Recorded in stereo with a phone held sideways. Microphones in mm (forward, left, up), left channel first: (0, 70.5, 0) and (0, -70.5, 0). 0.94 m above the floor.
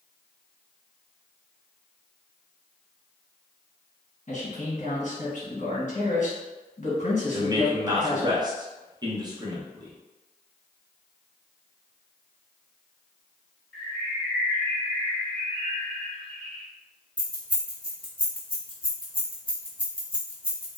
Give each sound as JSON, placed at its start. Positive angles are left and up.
{"t": 4.3, "sound": "a man speaking", "side_deg": 50, "distance_m": 1.3}
{"t": 7.3, "sound": "a man speaking", "side_deg": -30, "distance_m": 0.8}
{"t": 13.7, "sound": "a bird", "side_deg": 5, "distance_m": 0.9}
{"t": 17.2, "sound": "keys jangling", "side_deg": -10, "distance_m": 0.9}